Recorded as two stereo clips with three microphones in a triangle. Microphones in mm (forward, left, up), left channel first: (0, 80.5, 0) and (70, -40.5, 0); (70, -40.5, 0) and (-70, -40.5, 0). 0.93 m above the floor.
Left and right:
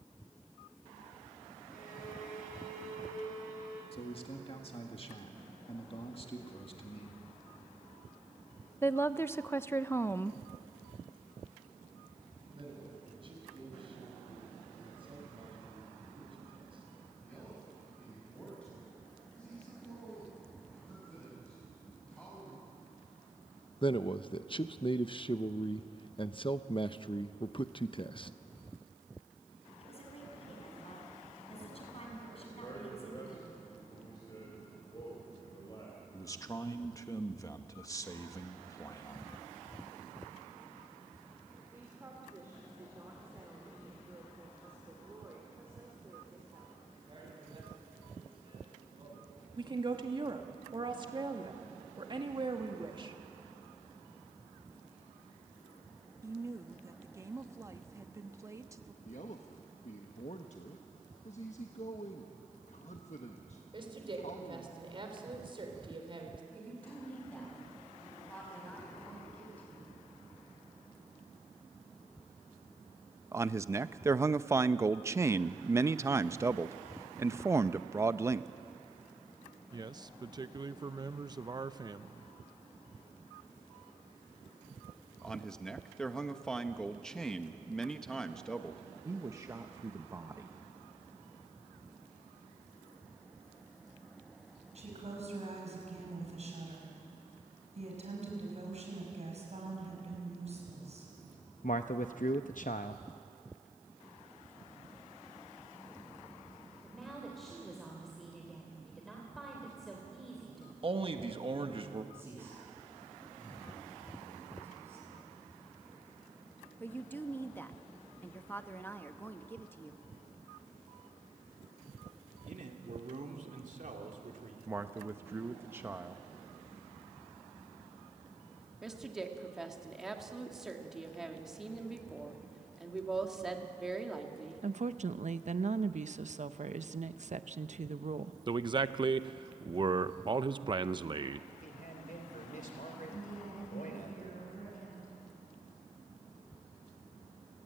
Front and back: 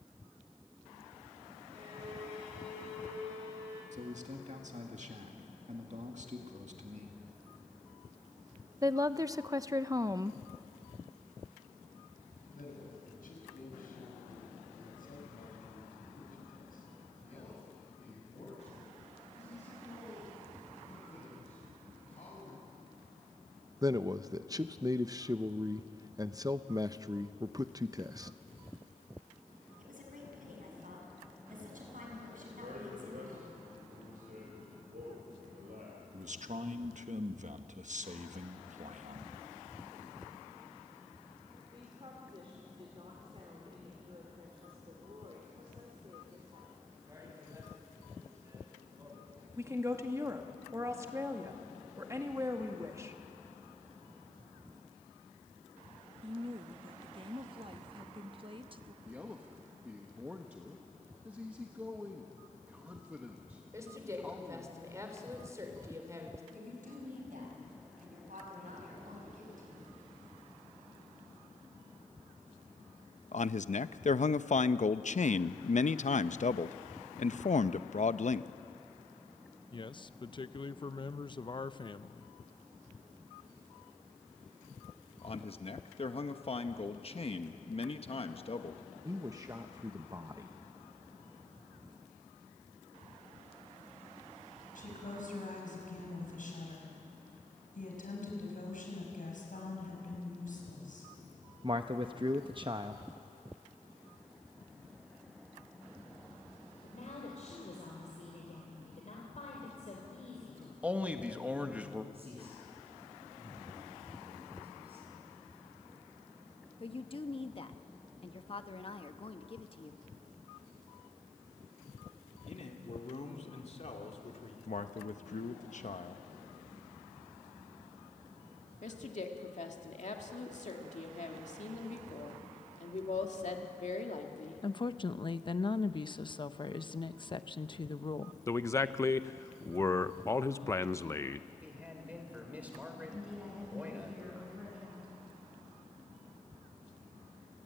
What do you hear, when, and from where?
1.7 s a violin: 135° left, 8.5 m
3.9 s a man speaking: 160° left, 1.9 m
8.8 s a woman speaking: 165° left, 0.6 m
12.6 s a man speaking: 10° right, 6 m
17.2 s a man speaking: 40° left, 6 m
23.8 s a man speaking: 135° left, 0.6 m
29.8 s a woman speaking: 165° left, 6.5 m
32.5 s a man speaking: straight behind, 5.5 m
36.1 s a man speaking: straight behind, 1.3 m
41.7 s a woman speaking: 130° right, 3 m
47.0 s a man speaking: 115° right, 8 m
49.6 s a woman speaking: 110° right, 1.8 m
56.2 s a woman speaking: 130° right, 1.0 m
59.0 s a man speaking: 105° left, 1.2 m
63.7 s a woman speaking: 110° right, 3.5 m
66.5 s a woman speaking: 160° right, 6.5 m
73.3 s a man speaking: 10° left, 0.6 m
79.7 s a man speaking: 20° right, 0.6 m
85.2 s a man speaking: 35° left, 1.1 m
89.0 s a man speaking: 120° right, 0.9 m
94.8 s a woman speaking: 20° right, 6 m
101.6 s a man speaking: 130° left, 0.6 m
106.8 s a woman speaking: 30° left, 3 m
110.8 s a man speaking: 100° right, 1.5 m
112.1 s a man speaking: 135° right, 8 m
116.8 s a woman speaking: 45° left, 1.1 m
122.5 s a man speaking: 35° right, 2.5 m
124.7 s a man speaking: 15° left, 0.8 m
128.8 s a woman speaking: 25° left, 2 m
134.6 s a woman speaking: 50° right, 0.7 m
138.5 s a man speaking: 50° right, 0.6 m
141.5 s a man speaking: 100° left, 3.5 m
143.1 s a woman speaking: 95° left, 7.5 m